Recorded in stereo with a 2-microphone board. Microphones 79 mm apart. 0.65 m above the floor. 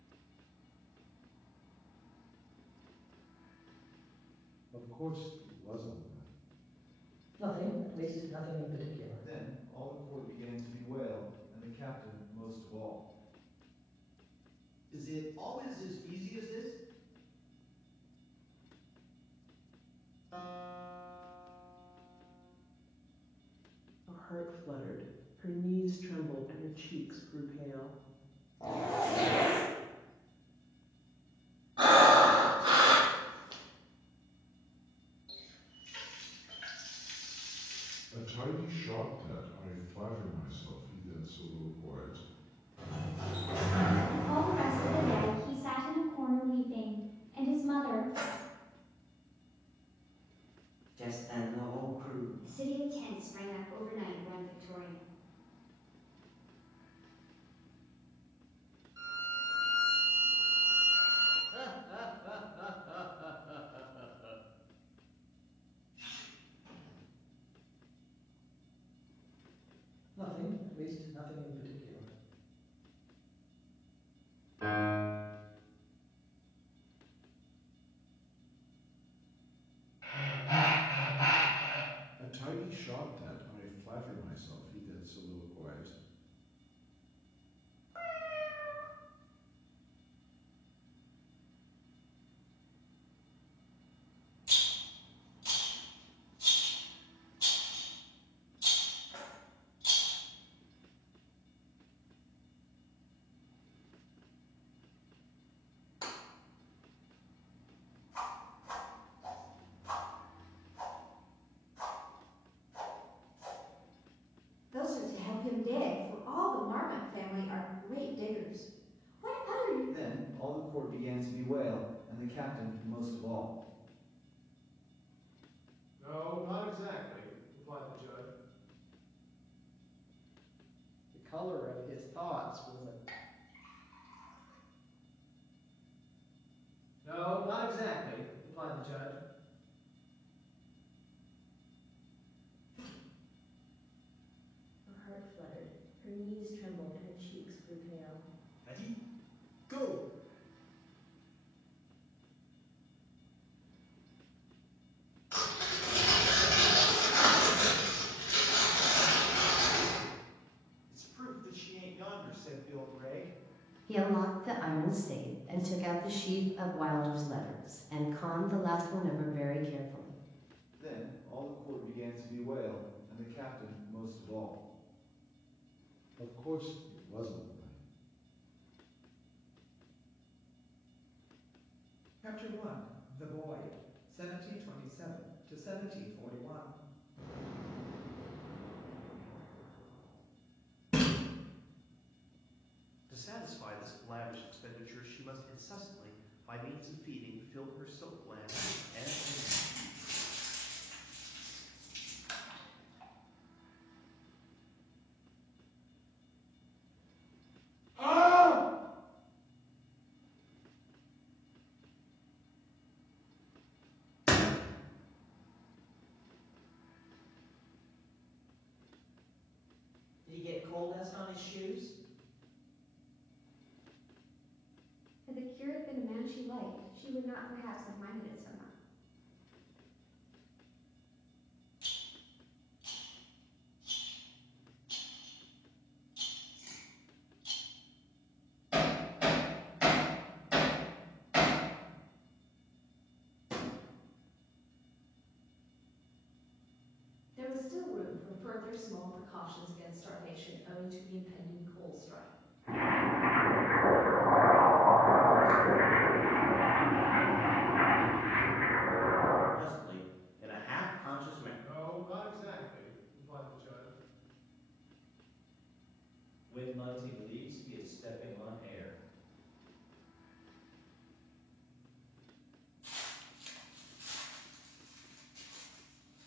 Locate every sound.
4.7 s a man speaking: 20° right (ahead or behind), 0.7 m
7.4 s a man speaking: 35° right (ahead or behind), 1.3 m
9.2 s a man speaking: 45° left (ahead or behind), 1.3 m
14.9 s a man speaking: 10° right (ahead or behind), 1.6 m
20.3 s a guitar: 15° left (ahead or behind), 1.0 m
24.1 s a woman speaking: 20° left (ahead or behind), 0.5 m
28.6 s a zipper: 65° left (ahead or behind), 0.8 m
31.8 s breathing: 75° right (ahead or behind), 0.5 m
35.3 s a running tap: 10° left (ahead or behind), 0.6 m
38.1 s a man speaking: 50° right (ahead or behind), 1.4 m
42.8 s a sliding door: 20° right (ahead or behind), 1.3 m
44.3 s a woman speaking: 10° right (ahead or behind), 1.5 m
48.1 s keys jangling: 65° right (ahead or behind), 1.2 m
51.0 s a man speaking: 10° right (ahead or behind), 1.9 m
52.4 s a woman speaking: 25° right (ahead or behind), 1.6 m
59.0 s a violin: 50° right (ahead or behind), 0.7 m
61.5 s laughter: 10° right (ahead or behind), 0.5 m
66.0 s a squeak: 60° right (ahead or behind), 1.7 m
70.2 s a man speaking: 5° left (ahead or behind), 0.8 m
74.6 s a piano: 45° right (ahead or behind), 1.7 m
80.0 s breathing: 50° left (ahead or behind), 0.8 m
82.2 s a man speaking: 30° right (ahead or behind), 0.6 m
88.0 s a cat meowing: 30° left (ahead or behind), 0.8 m
94.5 s a rattle: 55° left (ahead or behind), 1.6 m
99.1 s keys jangling: 45° left (ahead or behind), 0.8 m
106.0 s breaking glass: 80° left, 0.9 m
108.2 s a whoosh: 20° left (ahead or behind), 1.1 m
114.7 s a woman speaking: 55° left (ahead or behind), 1.7 m
119.9 s a man speaking: 40° right (ahead or behind), 1.9 m
126.0 s a man speaking: 50° right (ahead or behind), 1.1 m
131.1 s a woman speaking: 15° right (ahead or behind), 0.6 m
133.1 s a clink: 40° left (ahead or behind), 1.0 m
137.0 s a man speaking: 20° left (ahead or behind), 1.1 m
142.8 s a splash: 80° left, 0.9 m
144.9 s a woman speaking: 10° left (ahead or behind), 1.1 m
148.7 s a man speaking: 25° left (ahead or behind), 0.7 m
155.3 s tearing paper: 30° left (ahead or behind), 0.9 m
160.9 s a man speaking: 45° right (ahead or behind), 1.5 m
163.9 s a woman speaking: 5° right (ahead or behind), 0.5 m
170.8 s a man speaking: 45° left (ahead or behind), 1.4 m
176.2 s a man speaking: 20° left (ahead or behind), 0.6 m
182.2 s a woman speaking: 10° left (ahead or behind), 0.6 m
187.2 s an explosion: 50° left (ahead or behind), 0.9 m
190.9 s a splash: 10° left (ahead or behind), 0.7 m
193.1 s a man speaking: 20° left (ahead or behind), 0.5 m
198.5 s crumpling: 50° right (ahead or behind), 1.7 m
202.2 s a splash: 5° right (ahead or behind), 0.7 m
208.0 s a scream: 15° left (ahead or behind), 1.2 m
214.3 s a door slam: 15° left (ahead or behind), 0.8 m
220.3 s a man speaking: 55° right (ahead or behind), 1.6 m
225.3 s a woman speaking: 25° left (ahead or behind), 0.8 m
231.8 s a rattle: 70° left (ahead or behind), 0.8 m
236.6 s a crack: 25° left (ahead or behind), 1.1 m
238.7 s hammering: 15° right (ahead or behind), 1.4 m
243.5 s a drawer: 15° right (ahead or behind), 0.6 m
247.4 s a woman speaking: 5° right (ahead or behind), 1.8 m
252.7 s boiling: centre (ahead or behind), 1.8 m
259.6 s a man speaking: 20° left (ahead or behind), 0.6 m
261.6 s a man speaking: 5° right (ahead or behind), 1.9 m
266.5 s a man speaking: 30° left (ahead or behind), 1.0 m
272.8 s footsteps: 25° left (ahead or behind), 0.7 m; by 276.3 s 60° right (ahead or behind), 1.9 m